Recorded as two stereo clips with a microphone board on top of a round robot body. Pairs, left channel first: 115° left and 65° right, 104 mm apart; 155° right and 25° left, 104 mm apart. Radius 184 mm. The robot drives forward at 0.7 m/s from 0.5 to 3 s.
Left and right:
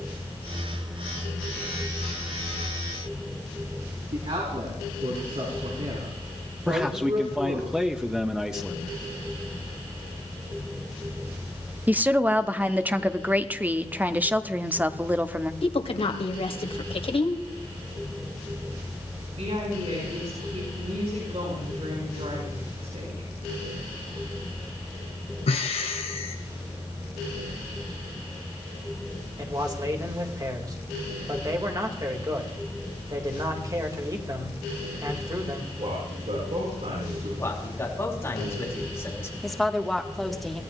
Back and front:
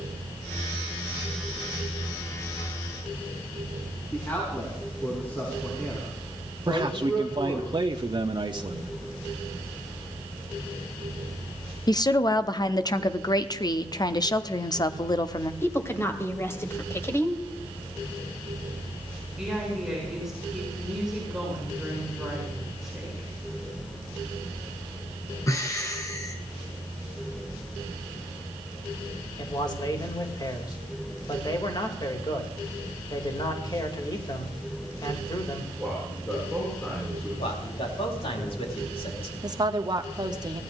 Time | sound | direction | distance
4.1 | a man speaking | 85° right | 4.5 m
6.7 | a man speaking | 15° left | 1.3 m
11.9 | a woman speaking | 135° right | 1.1 m
15.6 | a woman speaking | 135° left | 2 m
19.4 | a woman speaking | 65° right | 7.5 m
25.5 | breathing | 140° left | 1.5 m
29.4 | a man speaking | 115° right | 3 m
35.8 | a man speaking | 80° right | 7.5 m
37.4 | a man speaking | straight behind | 4.5 m
39.4 | a woman speaking | 25° left | 1.3 m